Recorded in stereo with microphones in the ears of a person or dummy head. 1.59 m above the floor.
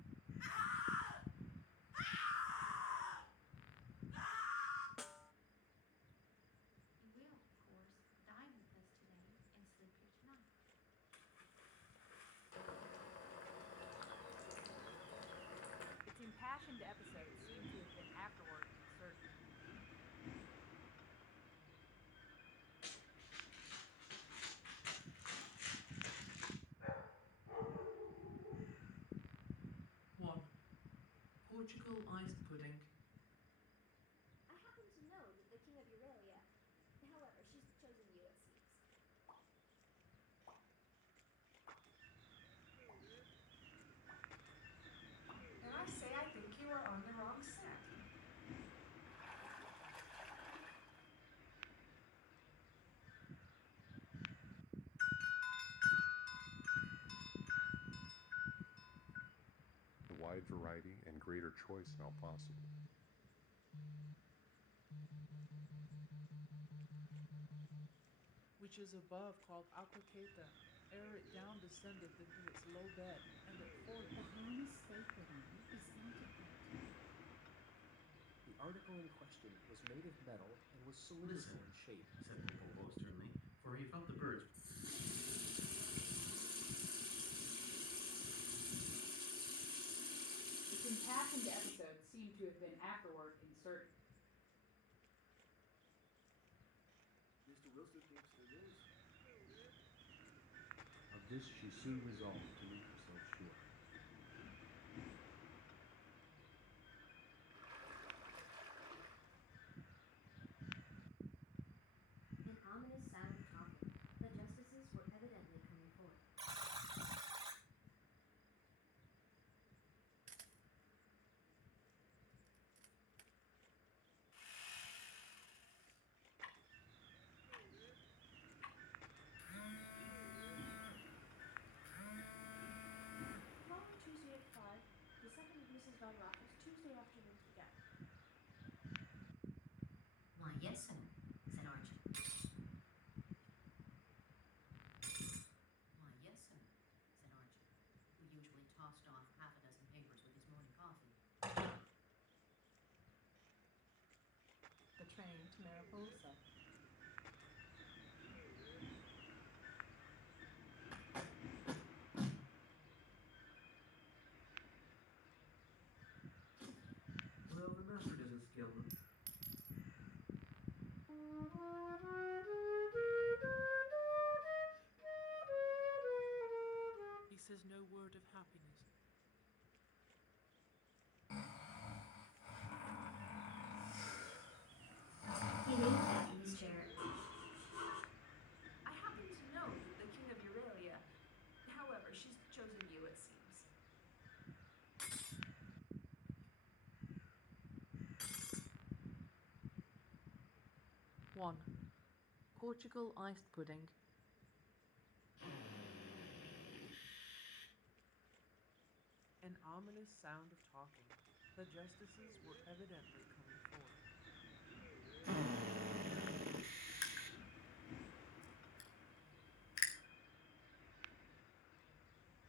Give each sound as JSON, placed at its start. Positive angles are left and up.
{"t": 0.4, "sound": "a scream", "side_deg": 60, "distance_m": 3.0}
{"t": 5.0, "sound": "a snare drum", "side_deg": 0, "distance_m": 0.6}
{"t": 7.0, "sound": "a woman speaking", "side_deg": 60, "distance_m": 4.5}
{"t": 11.1, "sound": "a splash", "side_deg": 70, "distance_m": 3.0}
{"t": 12.5, "sound": "boiling", "side_deg": 50, "distance_m": 3.0}
{"t": 16.1, "sound": "a woman speaking", "side_deg": -10, "distance_m": 1.4}
{"t": 22.8, "sound": "running footsteps", "side_deg": 75, "distance_m": 7.5}
{"t": 26.8, "sound": "a dog barking", "side_deg": 70, "distance_m": 7.5}
{"t": 30.2, "sound": "a woman speaking", "side_deg": 80, "distance_m": 9.5}
{"t": 34.5, "sound": "a woman speaking", "side_deg": 15, "distance_m": 4.0}
{"t": 39.3, "sound": "a pop", "side_deg": 50, "distance_m": 4.5}
{"t": 45.6, "sound": "a woman speaking", "side_deg": 55, "distance_m": 7.5}
{"t": 49.1, "sound": "a splash", "side_deg": 0, "distance_m": 3.0}
{"t": 55.0, "sound": "a doorbell", "side_deg": 5, "distance_m": 4.5}
{"t": 60.1, "sound": "a man speaking", "side_deg": 25, "distance_m": 0.7}
{"t": 61.7, "sound": "a phone buzzing", "side_deg": 60, "distance_m": 1.0}
{"t": 68.6, "sound": "a woman speaking", "side_deg": 5, "distance_m": 1.8}
{"t": 74.2, "sound": "a woman speaking", "side_deg": -40, "distance_m": 0.8}
{"t": 78.5, "sound": "a man speaking", "side_deg": -25, "distance_m": 1.2}
{"t": 81.2, "sound": "a man speaking", "side_deg": 70, "distance_m": 6.0}
{"t": 84.5, "sound": "a running tap", "side_deg": -25, "distance_m": 4.0}
{"t": 90.7, "sound": "a woman speaking", "side_deg": 35, "distance_m": 4.0}
{"t": 97.4, "sound": "a man speaking", "side_deg": 20, "distance_m": 4.5}
{"t": 101.1, "sound": "a man speaking", "side_deg": -45, "distance_m": 0.9}
{"t": 107.5, "sound": "a splash", "side_deg": -25, "distance_m": 2.5}
{"t": 112.5, "sound": "a woman speaking", "side_deg": 55, "distance_m": 3.0}
{"t": 116.4, "sound": "a buzzer", "side_deg": -20, "distance_m": 1.6}
{"t": 120.3, "sound": "a camera shutter", "side_deg": -45, "distance_m": 0.6}
{"t": 124.3, "sound": "sawing", "side_deg": 75, "distance_m": 4.0}
{"t": 126.4, "sound": "ticking", "side_deg": 75, "distance_m": 3.0}
{"t": 129.4, "sound": "a phone buzzing", "side_deg": 65, "distance_m": 0.7}
{"t": 133.6, "sound": "a woman speaking", "side_deg": 40, "distance_m": 3.0}
{"t": 140.3, "sound": "a woman speaking", "side_deg": 85, "distance_m": 8.0}
{"t": 142.1, "sound": "cutlery clinking", "side_deg": -50, "distance_m": 1.7}
{"t": 145.9, "sound": "a woman speaking", "side_deg": 60, "distance_m": 4.5}
{"t": 151.4, "sound": "a door slam", "side_deg": -20, "distance_m": 4.5}
{"t": 155.0, "sound": "a woman speaking", "side_deg": -20, "distance_m": 2.0}
{"t": 160.9, "sound": "tape being pulled", "side_deg": -5, "distance_m": 2.5}
{"t": 167.5, "sound": "a man speaking", "side_deg": 75, "distance_m": 8.5}
{"t": 168.9, "sound": "a clink", "side_deg": -50, "distance_m": 1.7}
{"t": 171.1, "sound": "a flute", "side_deg": 0, "distance_m": 1.6}
{"t": 177.3, "sound": "a woman speaking", "side_deg": 55, "distance_m": 0.6}
{"t": 181.3, "sound": "snoring", "side_deg": 35, "distance_m": 1.7}
{"t": 185.7, "sound": "a woman speaking", "side_deg": 65, "distance_m": 7.5}
{"t": 187.0, "sound": "dishes clattering", "side_deg": 80, "distance_m": 8.5}
{"t": 188.8, "sound": "a woman speaking", "side_deg": 90, "distance_m": 3.0}
{"t": 195.0, "sound": "cutlery clinking", "side_deg": 5, "distance_m": 1.3}
{"t": 201.3, "sound": "a woman speaking", "side_deg": -5, "distance_m": 0.8}
{"t": 205.4, "sound": "a drill", "side_deg": 65, "distance_m": 8.5}
{"t": 209.4, "sound": "a woman speaking", "side_deg": -5, "distance_m": 1.5}
{"t": 215.2, "sound": "a drill", "side_deg": -40, "distance_m": 1.8}
{"t": 217.0, "sound": "crushing", "side_deg": 70, "distance_m": 2.5}